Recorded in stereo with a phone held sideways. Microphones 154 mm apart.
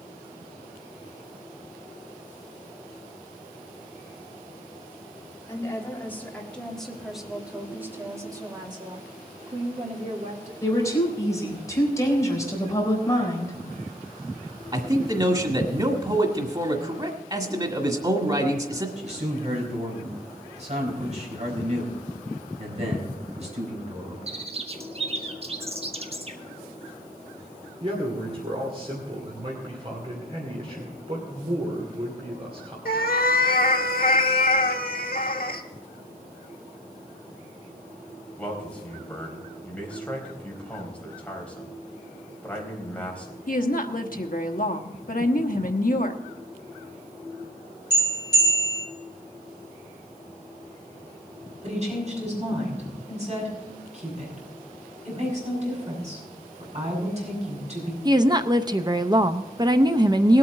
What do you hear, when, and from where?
5.5 s a woman speaking: 20° left (ahead or behind), 2.5 m; by 10.5 s 55° right (ahead or behind), 2.5 m
10.6 s a woman speaking: 20° left (ahead or behind), 4 m
14.7 s a man speaking: 35° right (ahead or behind), 1.6 m
19.0 s a man speaking: 45° right (ahead or behind), 4 m
24.3 s a bird: 40° right (ahead or behind), 1.2 m
27.8 s a man speaking: 40° right (ahead or behind), 2 m
32.9 s a cat meowing: 75° left (ahead or behind), 1.1 m
38.4 s a man speaking: 10° left (ahead or behind), 4 m
43.5 s a woman speaking: 65° left (ahead or behind), 1.1 m
47.9 s a bell: 25° left (ahead or behind), 4.5 m
51.6 s a woman speaking: 45° right (ahead or behind), 7 m
58.0 s a woman speaking: 25° right (ahead or behind), 0.6 m